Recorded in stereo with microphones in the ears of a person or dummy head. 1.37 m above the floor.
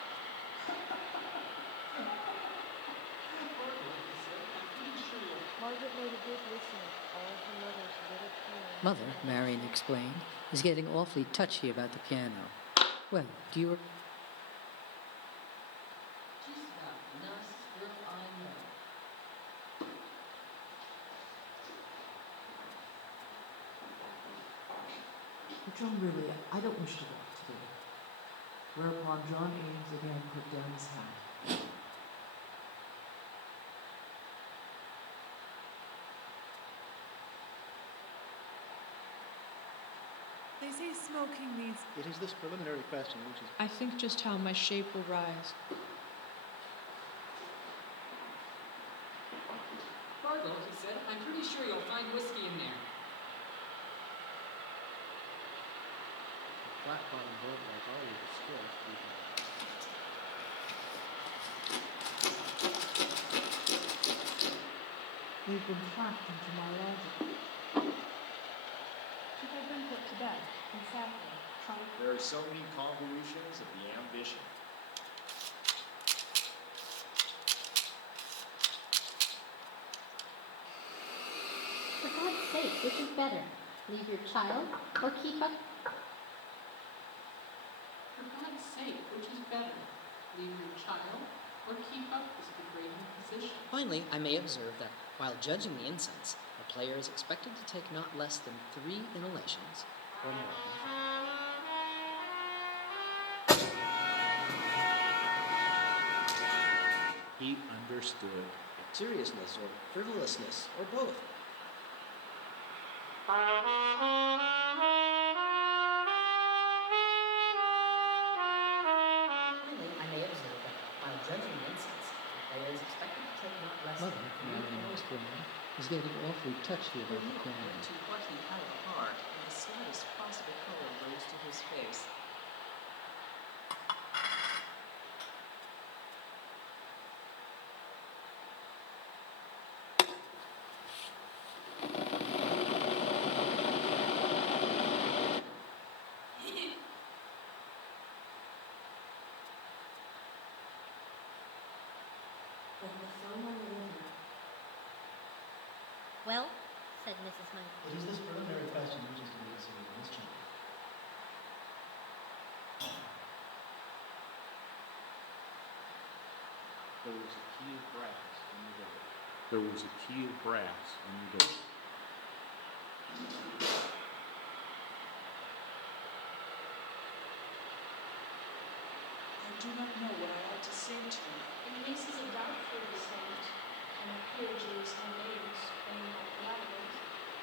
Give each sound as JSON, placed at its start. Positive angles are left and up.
{"t": 0.6, "sound": "laughter", "side_deg": 50, "distance_m": 2.0}
{"t": 3.6, "sound": "a man speaking", "side_deg": 30, "distance_m": 4.0}
{"t": 5.6, "sound": "a woman speaking", "side_deg": 5, "distance_m": 0.7}
{"t": 8.8, "sound": "a man speaking", "side_deg": 60, "distance_m": 0.5}
{"t": 12.8, "sound": "a clap", "side_deg": 30, "distance_m": 1.1}
{"t": 16.4, "sound": "a woman speaking", "side_deg": 25, "distance_m": 8.5}
{"t": 19.8, "sound": "footsteps", "side_deg": 65, "distance_m": 3.5}
{"t": 25.7, "sound": "a woman speaking", "side_deg": 70, "distance_m": 1.2}
{"t": 31.4, "sound": "a whoosh", "side_deg": -40, "distance_m": 1.0}
{"t": 40.6, "sound": "a woman speaking", "side_deg": -45, "distance_m": 0.8}
{"t": 42.0, "sound": "a man speaking", "side_deg": 0, "distance_m": 1.1}
{"t": 43.6, "sound": "a woman speaking", "side_deg": 50, "distance_m": 0.9}
{"t": 45.7, "sound": "footsteps", "side_deg": 30, "distance_m": 5.5}
{"t": 50.2, "sound": "a man speaking", "side_deg": 70, "distance_m": 3.5}
{"t": 56.6, "sound": "a man speaking", "side_deg": -60, "distance_m": 0.6}
{"t": 59.4, "sound": "a zipper", "side_deg": 65, "distance_m": 1.9}
{"t": 65.5, "sound": "a woman speaking", "side_deg": 65, "distance_m": 1.4}
{"t": 67.2, "sound": "dishes clattering", "side_deg": 0, "distance_m": 1.2}
{"t": 69.4, "sound": "a woman speaking", "side_deg": 25, "distance_m": 2.5}
{"t": 72.0, "sound": "a man speaking", "side_deg": 85, "distance_m": 2.0}
{"t": 75.0, "sound": "a camera shutter", "side_deg": -75, "distance_m": 1.0}
{"t": 80.7, "sound": "a hiss", "side_deg": 45, "distance_m": 8.5}
{"t": 82.0, "sound": "a woman speaking", "side_deg": 30, "distance_m": 1.3}
{"t": 84.5, "sound": "knocking", "side_deg": 0, "distance_m": 5.0}
{"t": 88.2, "sound": "a woman speaking", "side_deg": 80, "distance_m": 3.5}
{"t": 93.7, "sound": "a man speaking", "side_deg": 25, "distance_m": 1.0}
{"t": 100.1, "sound": "a trumpet", "side_deg": 20, "distance_m": 6.5}
{"t": 103.5, "sound": "an alarm", "side_deg": 20, "distance_m": 2.5}
{"t": 107.4, "sound": "a man speaking", "side_deg": -65, "distance_m": 0.8}
{"t": 108.9, "sound": "a man speaking", "side_deg": 35, "distance_m": 1.6}
{"t": 113.3, "sound": "a trumpet", "side_deg": -25, "distance_m": 0.8}
{"t": 119.6, "sound": "a man speaking", "side_deg": -15, "distance_m": 2.0}
{"t": 124.0, "sound": "a man speaking", "side_deg": 20, "distance_m": 0.9}
{"t": 127.1, "sound": "a woman speaking", "side_deg": 85, "distance_m": 1.8}
{"t": 133.7, "sound": "a clink", "side_deg": 55, "distance_m": 1.7}
{"t": 140.0, "sound": "boiling", "side_deg": 30, "distance_m": 0.8}
{"t": 146.3, "sound": "a giggle", "side_deg": -85, "distance_m": 3.0}
{"t": 152.8, "sound": "a woman speaking", "side_deg": 15, "distance_m": 5.5}
{"t": 156.2, "sound": "a woman speaking", "side_deg": -15, "distance_m": 1.1}
{"t": 157.8, "sound": "a man speaking", "side_deg": 50, "distance_m": 7.5}
{"t": 162.8, "sound": "a clunk", "side_deg": 40, "distance_m": 7.5}
{"t": 167.0, "sound": "a man speaking", "side_deg": -5, "distance_m": 1.6}
{"t": 169.5, "sound": "a man speaking", "side_deg": 50, "distance_m": 0.7}
{"t": 171.4, "sound": "a snare drum", "side_deg": 55, "distance_m": 0.9}
{"t": 173.1, "sound": "a drawer", "side_deg": 45, "distance_m": 8.5}
{"t": 179.4, "sound": "a woman speaking", "side_deg": 50, "distance_m": 3.5}
{"t": 181.6, "sound": "a woman speaking", "side_deg": 30, "distance_m": 7.5}